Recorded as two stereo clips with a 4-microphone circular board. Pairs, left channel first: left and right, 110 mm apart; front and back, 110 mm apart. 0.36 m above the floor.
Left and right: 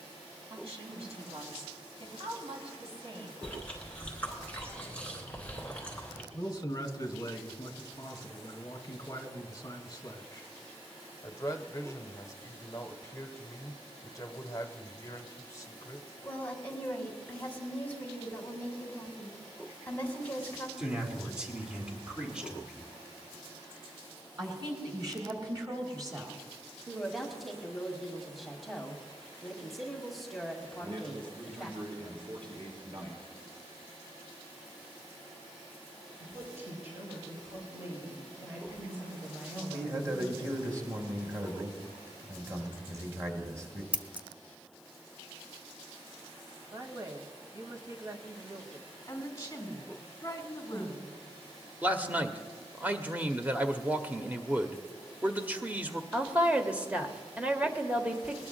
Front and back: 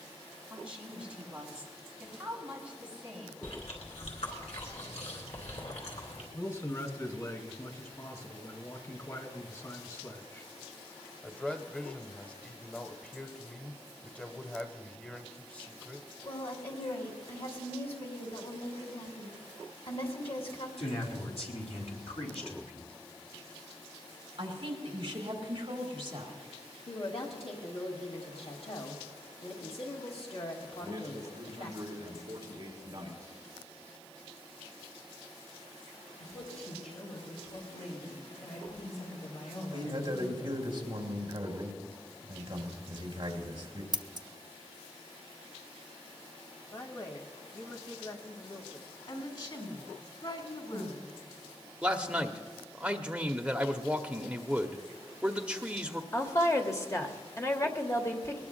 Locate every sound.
0.5 s a woman speaking: 100° right, 3.5 m
3.4 s chewing: 15° left, 3 m
6.3 s a man speaking: 45° left, 1.8 m
11.2 s a man speaking: 70° left, 1.0 m
16.2 s a woman speaking: 15° left, 2.5 m
20.8 s a man speaking: 10° right, 4 m
24.4 s a woman speaking: 140° right, 3.5 m
26.9 s a woman speaking: straight ahead, 2 m
30.8 s a man speaking: 125° right, 5.5 m
36.2 s a woman speaking: 20° right, 6.5 m
39.7 s a man speaking: 140° right, 2.5 m
43.9 s scissors: 160° right, 0.6 m
46.7 s a woman speaking: 40° right, 1.9 m
49.1 s a woman speaking: 30° left, 3.5 m
51.8 s a man speaking: 125° right, 0.9 m
56.1 s a woman speaking: 25° right, 1.2 m